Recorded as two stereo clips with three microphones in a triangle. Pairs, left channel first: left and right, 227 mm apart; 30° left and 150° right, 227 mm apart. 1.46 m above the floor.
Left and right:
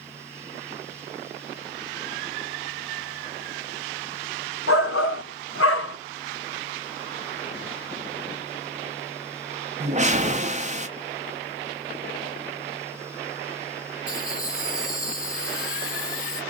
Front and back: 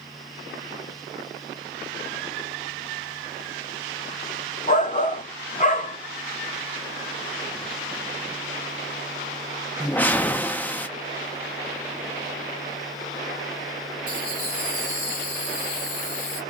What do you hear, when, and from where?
4.7 s a shout: 85° left, 0.7 m
9.8 s a whoosh: 50° right, 0.6 m
14.1 s laughter: 40° left, 1.5 m